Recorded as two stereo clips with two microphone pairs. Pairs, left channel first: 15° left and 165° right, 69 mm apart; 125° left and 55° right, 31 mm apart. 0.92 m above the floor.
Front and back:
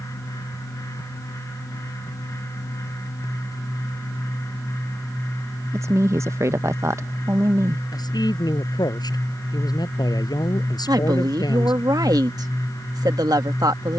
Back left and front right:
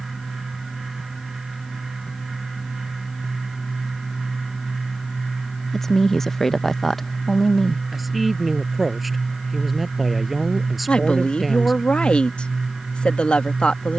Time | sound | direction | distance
5.7 | a woman speaking | 155° right | ?
7.9 | a man speaking | 35° left | ?
10.9 | a woman speaking | straight behind | ?